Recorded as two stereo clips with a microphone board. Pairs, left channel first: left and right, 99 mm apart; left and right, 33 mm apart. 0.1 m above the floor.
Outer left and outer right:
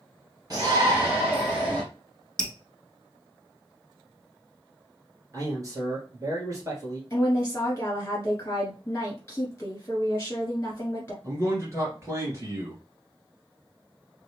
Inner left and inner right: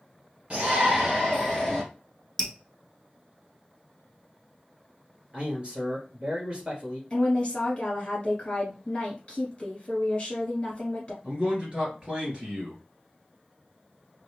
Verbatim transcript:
I am, sir, very respectfully. And when they saw Galahad, they cried, Knight, keep thee, for we assure thee nothing but death. I'm going to talk plain to you.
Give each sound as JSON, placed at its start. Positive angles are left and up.
{"t": 0.5, "sound": "a shout", "side_deg": -40, "distance_m": 2.0}
{"t": 2.4, "sound": "dripping", "side_deg": 10, "distance_m": 0.7}
{"t": 5.3, "sound": "a man speaking", "side_deg": -35, "distance_m": 1.6}
{"t": 7.1, "sound": "a woman speaking", "side_deg": 25, "distance_m": 1.5}
{"t": 11.2, "sound": "a man speaking", "side_deg": -30, "distance_m": 1.9}